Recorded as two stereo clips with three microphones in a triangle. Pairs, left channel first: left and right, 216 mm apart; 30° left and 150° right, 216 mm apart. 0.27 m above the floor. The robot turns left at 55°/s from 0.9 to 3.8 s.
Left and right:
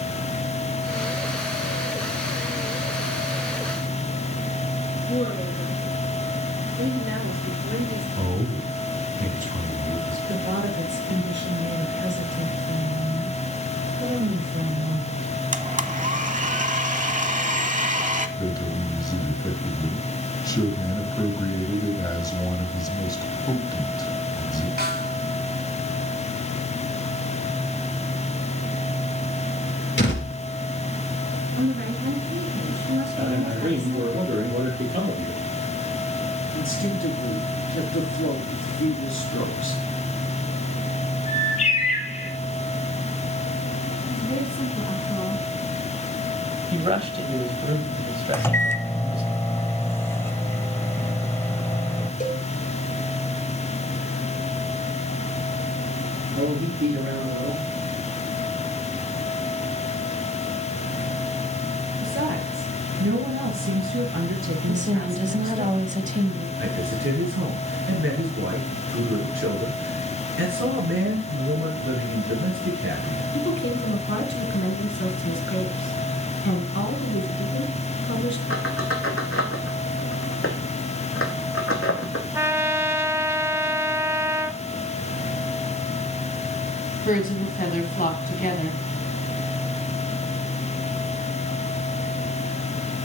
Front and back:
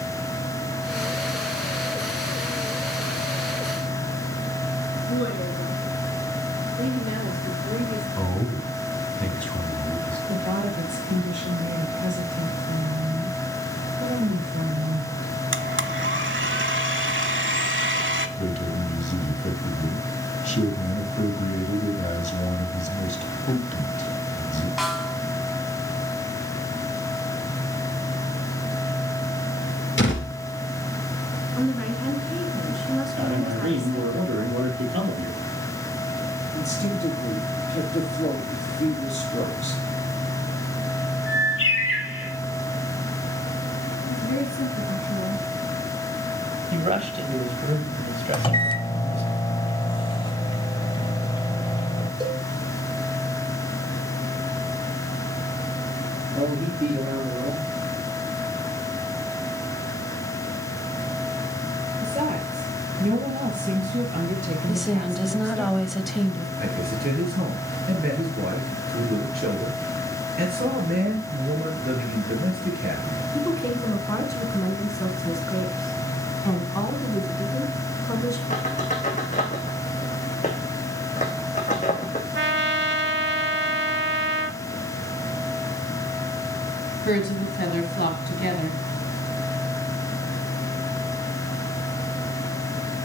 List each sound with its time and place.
5.1 s a woman speaking: 35° left, 4.5 m
6.8 s a woman speaking: 95° right, 6 m
8.2 s a man speaking: 50° right, 2.5 m
10.3 s a woman speaking: 120° right, 5 m
15.5 s a blender: 140° right, 0.8 m
18.4 s a man speaking: 35° left, 1.3 m
24.8 s a snare drum: 60° right, 1.7 m
30.0 s a door slam: 60° left, 4 m
31.6 s a woman speaking: 60° right, 3 m
33.2 s a man speaking: 135° right, 6 m
36.5 s a woman speaking: 85° left, 4.5 m
41.3 s a bird: 35° left, 4 m
44.1 s a woman speaking: 30° left, 2.5 m
46.7 s a man speaking: 125° right, 1.8 m
48.3 s a microwave: 35° left, 0.7 m
52.2 s a cowbell: 145° left, 1.8 m
56.3 s a man speaking: 85° right, 4.5 m
62.0 s a woman speaking: 95° right, 4.5 m
64.7 s a woman speaking: 60° right, 1.1 m
66.6 s a man speaking: 105° right, 5.5 m
73.3 s a woman speaking: 105° left, 2.5 m
78.5 s a squeak: 85° left, 1.7 m
82.3 s a trumpet: 165° right, 0.6 m
87.0 s a woman speaking: 50° left, 2.5 m